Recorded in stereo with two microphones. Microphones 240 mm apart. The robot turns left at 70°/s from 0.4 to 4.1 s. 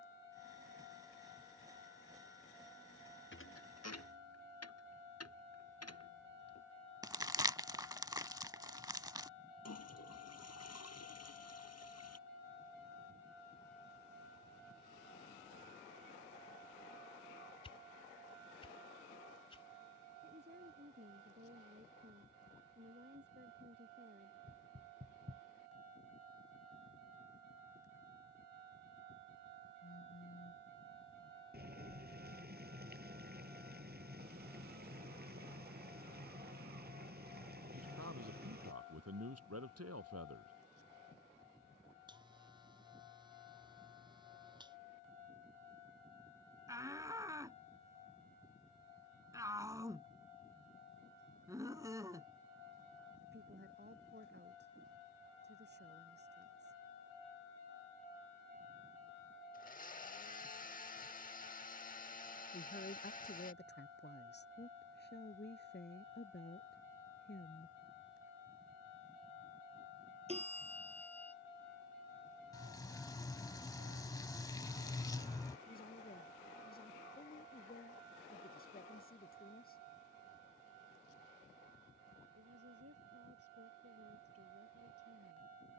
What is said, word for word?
Evening, the day light came, and the Winesburg County Fair He's proud as a peacock with a new spread of tail feathers. Ah! Ow! Ah! People had all poured out to the show in the streets. We hurried up to where the trap was. What shall we say about him? Was I aware? Was I fully aware of the discrepancy between us? It was as if God spoke the words directly to me.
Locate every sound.
3.3 s a thud: 50° left (ahead or behind); by 6.7 s 75° left (ahead or behind)
7.0 s crumpling: 15° right (ahead or behind)
9.7 s a toilet flushing: 85° left
17.6 s a whoosh: 20° left (ahead or behind)
20.2 s a woman speaking: 40° right (ahead or behind)
24.5 s knocking: 40° right (ahead or behind)
29.8 s a phone buzzing: 60° left (ahead or behind)
31.5 s boiling: 40° right (ahead or behind)
37.7 s a man speaking: 75° right (ahead or behind)
42.1 s a buzzer: 20° right (ahead or behind)
46.7 s a shout: 15° right (ahead or behind)
53.2 s a woman speaking: 45° right (ahead or behind)
59.5 s a blender: 35° left (ahead or behind)
62.5 s a woman speaking: 40° left (ahead or behind)
64.6 s a woman speaking: 40° left (ahead or behind)
70.3 s a bell: 25° right (ahead or behind)
72.5 s frying: 15° left (ahead or behind)
75.7 s a woman speaking: 35° left (ahead or behind)
82.3 s a woman speaking: 70° right (ahead or behind)